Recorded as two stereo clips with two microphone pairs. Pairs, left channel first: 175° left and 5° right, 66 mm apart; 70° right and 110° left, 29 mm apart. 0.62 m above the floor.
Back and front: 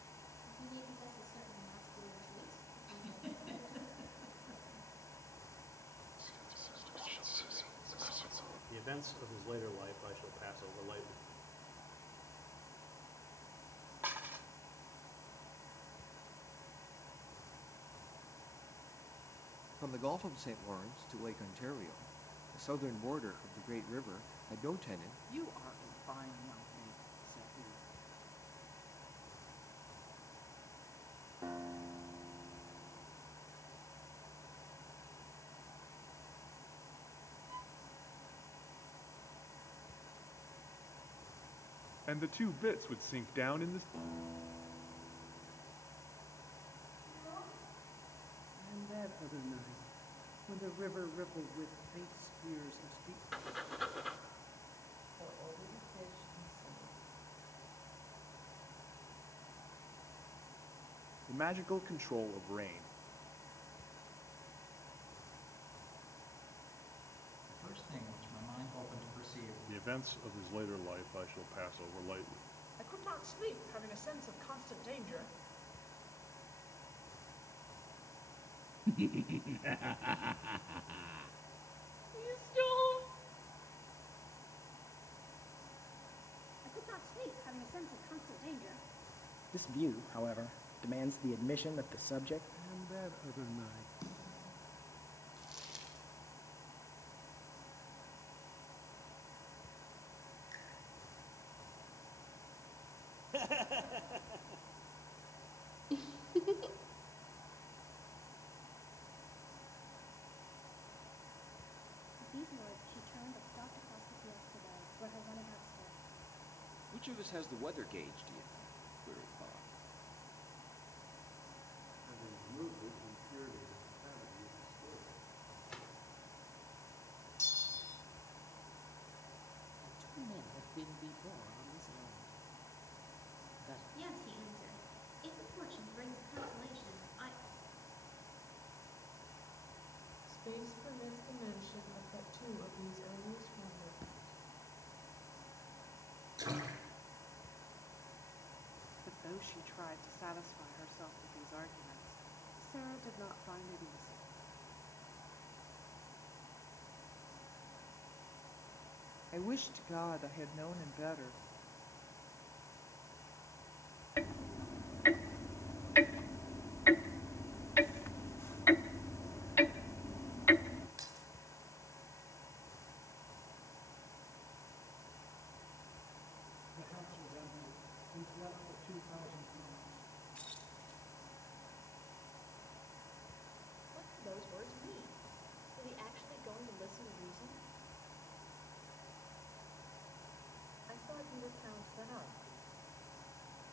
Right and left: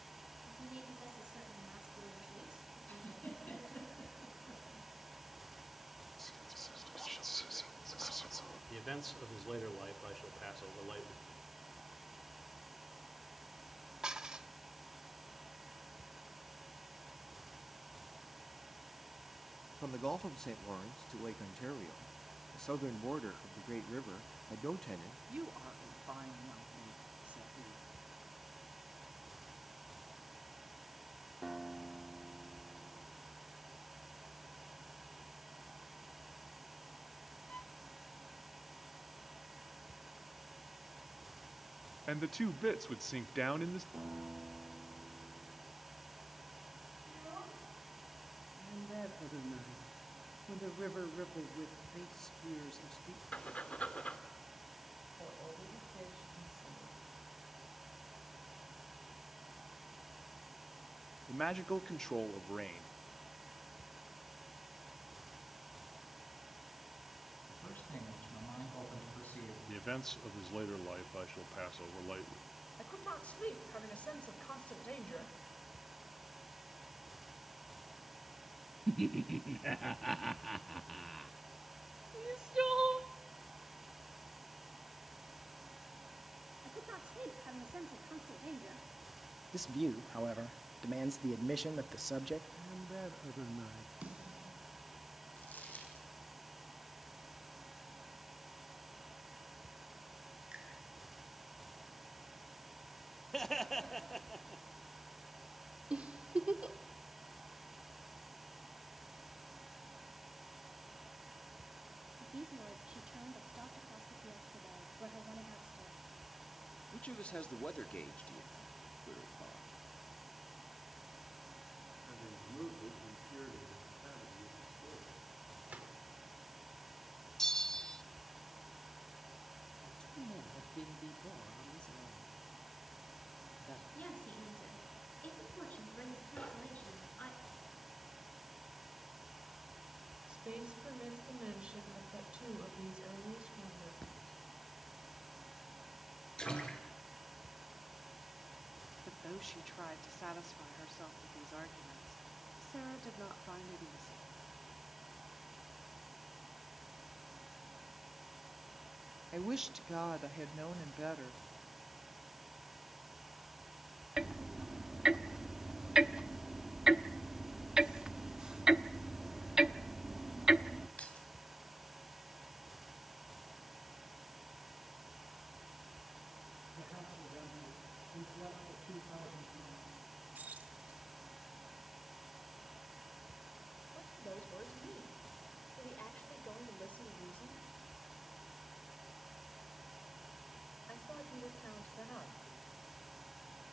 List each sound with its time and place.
0.5 s a woman speaking: 170° left, 7.5 m
2.9 s a giggle: 85° right, 8.5 m
6.2 s whispering: 5° left, 0.7 m
8.7 s a man speaking: 20° left, 2 m
14.0 s dishes clattering: 50° left, 0.5 m
19.8 s a man speaking: 90° right, 0.6 m
25.3 s a woman speaking: 115° left, 1.5 m
31.4 s a guitar: 20° left, 1.6 m
37.5 s a violin: 50° right, 0.8 m
42.1 s a man speaking: 150° right, 0.7 m
43.9 s a guitar: 85° left, 8.5 m
47.0 s a child speaking: 145° left, 3.5 m
48.6 s a man speaking: 5° right, 1.4 m
53.3 s breathing: 95° right, 1.9 m
55.2 s a woman speaking: 35° left, 3.5 m
61.3 s a man speaking: straight ahead, 0.7 m
67.5 s a man speaking: 80° right, 5.5 m
69.7 s a man speaking: straight ahead, 0.7 m
72.8 s a woman speaking: 105° right, 2.5 m
78.9 s laughter: 10° left, 0.6 m
82.1 s crying: 145° left, 0.8 m
86.7 s a woman speaking: 100° left, 1.4 m
89.5 s a man speaking: 165° right, 0.8 m
92.5 s a man speaking: 60° left, 0.5 m
94.0 s a snare drum: 145° left, 5.5 m
95.4 s crumpling: 85° right, 8.5 m
100.5 s a finger snap: 165° left, 7 m
103.3 s laughter: 5° left, 0.7 m
105.9 s a giggle: 70° left, 1.3 m
112.2 s a woman speaking: 140° left, 1.6 m
116.9 s a man speaking: 65° right, 1.1 m
122.0 s a man speaking: 15° left, 7.5 m
125.7 s a gunshot: 100° left, 1.7 m
127.4 s a bell: 140° right, 0.8 m
129.8 s a man speaking: 90° right, 1.5 m
133.9 s a woman speaking: 100° right, 7.5 m
136.4 s knocking: 25° right, 1.9 m
140.3 s a woman speaking: 160° left, 3 m
144.0 s a splash: 10° right, 6 m
149.1 s a woman speaking: 155° right, 1.2 m
159.3 s a woman speaking: straight behind, 0.8 m
164.2 s ticking: 165° left, 0.7 m
171.0 s keys jangling: 30° right, 2.5 m
176.8 s a man speaking: 50° left, 9 m
180.3 s keys jangling: 105° left, 1.1 m
183.9 s a woman speaking: 80° right, 2.5 m
190.9 s a woman speaking: 45° right, 3 m